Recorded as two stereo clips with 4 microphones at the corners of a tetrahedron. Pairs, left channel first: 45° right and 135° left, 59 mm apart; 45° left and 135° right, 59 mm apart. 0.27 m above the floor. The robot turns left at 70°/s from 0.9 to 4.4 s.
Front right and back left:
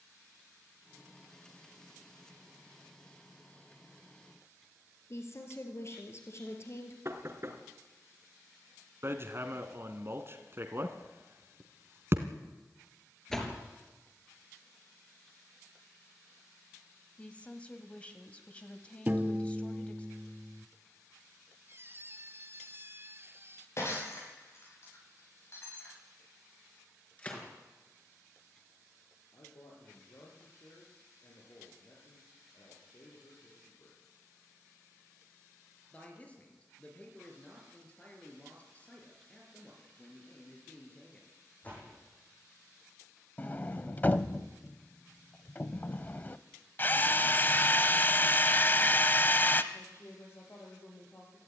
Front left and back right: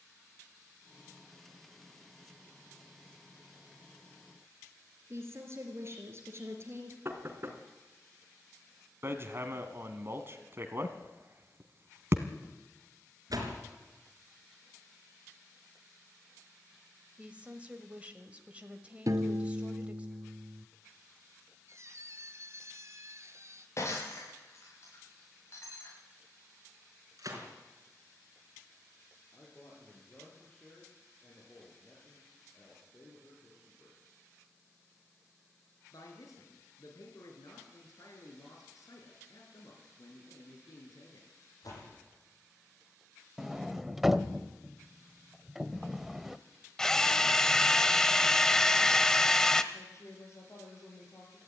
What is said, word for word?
These censored wishes, which are retained. Sledgehammer on mulch. Take one. These censored wishes, which are retained with distorted expression. I bought the majority share and the whole. That means I'll stay with her till she breaks. By this means, the paper is not entirely lost sight of at the moment when the aim is being taken. I thought I was going to talk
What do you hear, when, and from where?
5.1 s a woman speaking: 90° right, 4.5 m
7.0 s knocking: straight behind, 2.5 m
9.0 s hammering: straight behind, 1.8 m
13.3 s a door slam: 125° right, 3.5 m
17.2 s a woman speaking: 90° right, 1.5 m
19.1 s a piano: 160° right, 1.0 m
21.7 s a squeak: 175° right, 1.0 m
23.8 s breaking glass: straight ahead, 9 m
27.2 s a gunshot: 110° right, 4.5 m
29.3 s a man speaking: 20° right, 7.5 m
35.9 s a man speaking: 25° left, 4.5 m
41.6 s a door slam: 20° left, 9.5 m
43.4 s a sliding door: 55° right, 0.7 m
46.8 s a drill: 30° right, 1.0 m
49.7 s a woman speaking: 5° left, 6.5 m